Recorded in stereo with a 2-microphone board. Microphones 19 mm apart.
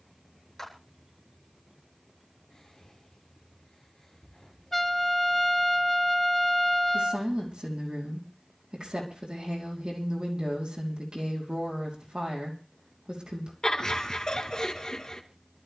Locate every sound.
0.6 s a clap: 20° left (ahead or behind), 4.5 m
2.5 s whispering: 25° left (ahead or behind), 4 m
4.7 s a trumpet: 5° left (ahead or behind), 1.5 m
6.9 s a woman speaking: 65° right (ahead or behind), 5 m
13.6 s laughter: 45° left (ahead or behind), 1.9 m